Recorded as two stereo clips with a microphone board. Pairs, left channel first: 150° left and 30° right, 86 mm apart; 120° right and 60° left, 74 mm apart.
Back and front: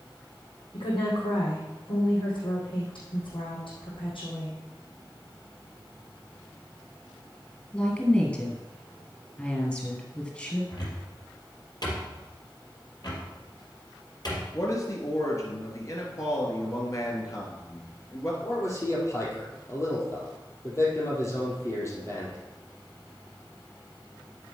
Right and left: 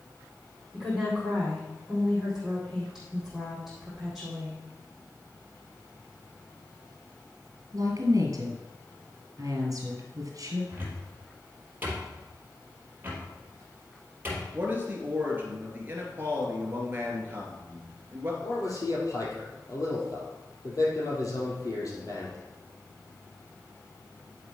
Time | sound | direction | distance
0.7 | a woman speaking | 145° left | 4.5 m
7.7 | a woman speaking | 75° left | 2.5 m
10.7 | a cupboard door | 120° left | 4 m
14.5 | a man speaking | 115° left | 2.5 m
18.4 | a man speaking | 155° right | 3.5 m